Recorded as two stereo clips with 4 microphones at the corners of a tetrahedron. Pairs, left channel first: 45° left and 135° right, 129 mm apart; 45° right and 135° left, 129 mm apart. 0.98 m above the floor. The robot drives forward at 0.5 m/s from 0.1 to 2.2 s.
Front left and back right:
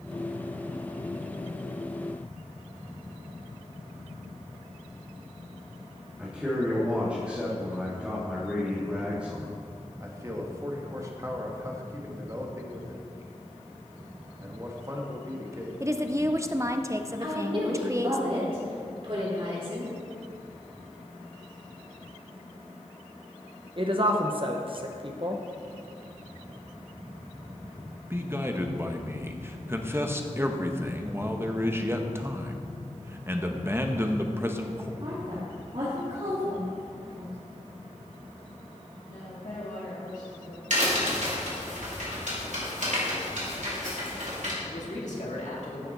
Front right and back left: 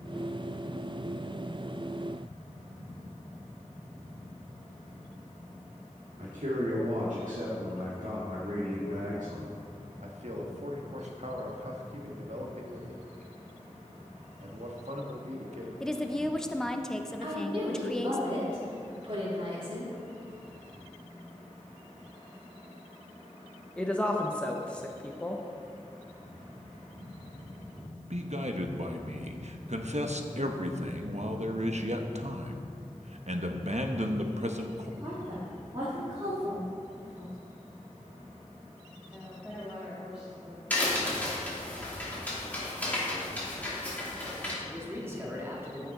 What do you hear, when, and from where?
6.2 s a man speaking: 145° left, 1.7 m
10.0 s a man speaking: 160° left, 1.3 m
15.8 s a woman speaking: 120° right, 0.5 m
17.2 s a woman speaking: straight behind, 3.5 m
23.8 s a woman speaking: 120° right, 0.7 m
28.1 s a man speaking: 155° left, 0.8 m
35.0 s a woman speaking: 165° right, 2.5 m
39.1 s a woman speaking: 50° left, 1.7 m
40.7 s a crack: 120° right, 2.5 m
44.6 s a man speaking: 65° left, 2 m